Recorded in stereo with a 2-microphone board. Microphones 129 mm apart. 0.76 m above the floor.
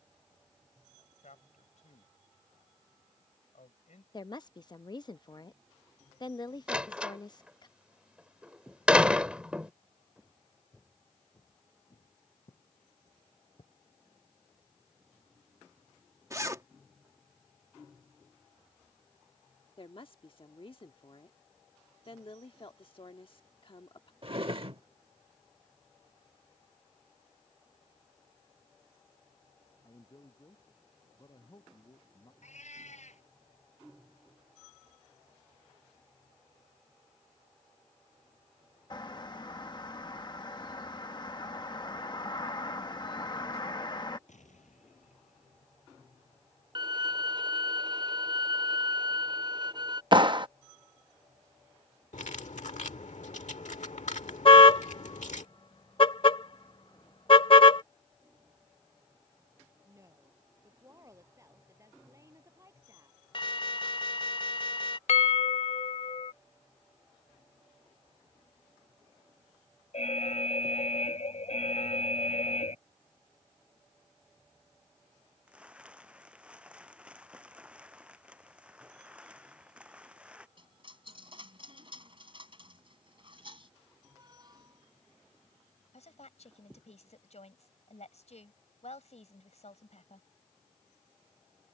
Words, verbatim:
Chapter two of In- There must be some reason for it. Then Lily felt the soreness. There must be some reason for it. Then Lily felt the soreness come upon. I enjoy this, but I hope you will not. Cut a fat chicken into pieces at the joints and let stew, well seasoned with salt and pepper.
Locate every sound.
1.2 s a man speaking: 80° left
4.1 s a woman speaking: 35° left (ahead or behind)
6.7 s a door slam: 10° right (ahead or behind)
10.2 s footsteps: 5° right (ahead or behind); by 13.7 s 60° left (ahead or behind)
16.3 s a zipper: 25° right (ahead or behind)
19.8 s a woman speaking: 45° left (ahead or behind)
24.2 s a drawer: 50° right (ahead or behind)
29.8 s a man speaking: 35° left (ahead or behind)
32.4 s a cat meowing: 75° left (ahead or behind)
38.9 s a bird: 35° left (ahead or behind)
44.3 s an explosion: 85° left
46.8 s a violin: 40° right (ahead or behind)
50.1 s a clap: 40° right (ahead or behind)
52.1 s cutlery clinking: 80° left
54.5 s a car horn: 50° left (ahead or behind)
59.9 s a woman speaking: 25° right (ahead or behind)
63.3 s an alarm: 45° left (ahead or behind)
65.1 s a bell: 75° left (ahead or behind)
69.9 s an alarm: 65° left (ahead or behind)
75.5 s crumpling: 10° right (ahead or behind)
80.6 s a dropped coin: 45° right (ahead or behind)
84.0 s a squeak: 35° right (ahead or behind)
85.9 s a woman speaking: 65° left (ahead or behind)